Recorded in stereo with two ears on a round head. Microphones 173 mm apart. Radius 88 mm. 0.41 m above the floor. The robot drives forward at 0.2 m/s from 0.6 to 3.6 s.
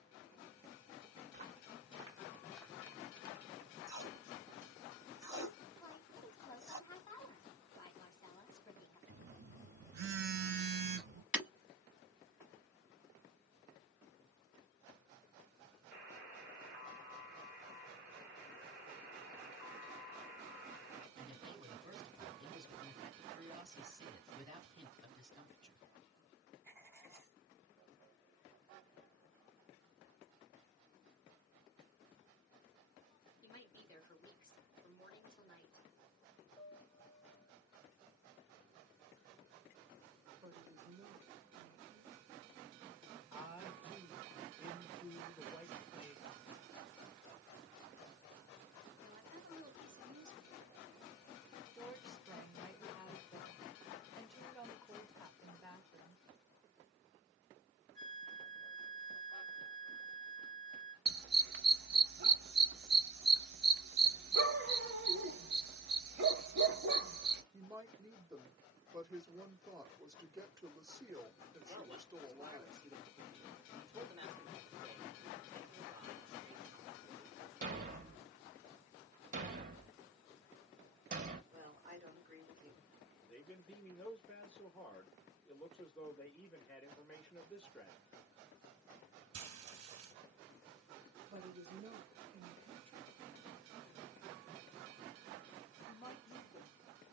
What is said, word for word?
Without hint of discomfiture. He might be there for weeks, from morning till night. But it is not. I move into the white place. George sprang lightly out of bed and turned on the cold tap in the bathroom. He might need them, but his one thought was to get to Lucille if she was still alive. He told the master that today he was taking a ride on the train tunnel. Well, I don't agree with you. They've been beaming those paths so hard, it looks as though they even had information of this strand. But it is not in the picture. You might need them,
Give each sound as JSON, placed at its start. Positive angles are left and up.
{"t": 1.3, "sound": "footsteps", "side_deg": -45, "distance_m": 1.0}
{"t": 3.9, "sound": "tape being pulled", "side_deg": -15, "distance_m": 0.8}
{"t": 5.8, "sound": "a woman speaking", "side_deg": 20, "distance_m": 1.0}
{"t": 9.1, "sound": "a phone buzzing", "side_deg": -55, "distance_m": 0.6}
{"t": 11.3, "sound": "breaking glass", "side_deg": -5, "distance_m": 0.7}
{"t": 15.9, "sound": "a buzzer", "side_deg": -10, "distance_m": 1.6}
{"t": 21.2, "sound": "a man speaking", "side_deg": -25, "distance_m": 1.9}
{"t": 26.6, "sound": "writing", "side_deg": -15, "distance_m": 1.7}
{"t": 33.4, "sound": "a woman speaking", "side_deg": 25, "distance_m": 1.3}
{"t": 36.6, "sound": "a piano", "side_deg": 15, "distance_m": 1.0}
{"t": 40.4, "sound": "a woman speaking", "side_deg": -20, "distance_m": 0.7}
{"t": 43.3, "sound": "a man speaking", "side_deg": -10, "distance_m": 1.0}
{"t": 49.0, "sound": "a woman speaking", "side_deg": -45, "distance_m": 1.4}
{"t": 51.7, "sound": "a woman speaking", "side_deg": 0, "distance_m": 1.2}
{"t": 58.0, "sound": "a flute", "side_deg": -35, "distance_m": 0.7}
{"t": 61.0, "sound": "a dog barking", "side_deg": -60, "distance_m": 0.6}
{"t": 67.5, "sound": "a woman speaking", "side_deg": -20, "distance_m": 1.4}
{"t": 71.7, "sound": "a man speaking", "side_deg": -20, "distance_m": 1.5}
{"t": 77.6, "sound": "a thud", "side_deg": -40, "distance_m": 0.6}
{"t": 81.5, "sound": "a woman speaking", "side_deg": -20, "distance_m": 1.8}
{"t": 83.2, "sound": "a man speaking", "side_deg": 5, "distance_m": 0.9}
{"t": 89.3, "sound": "frying", "side_deg": -75, "distance_m": 0.6}
{"t": 91.3, "sound": "a woman speaking", "side_deg": -30, "distance_m": 1.0}
{"t": 95.9, "sound": "a woman speaking", "side_deg": 15, "distance_m": 1.2}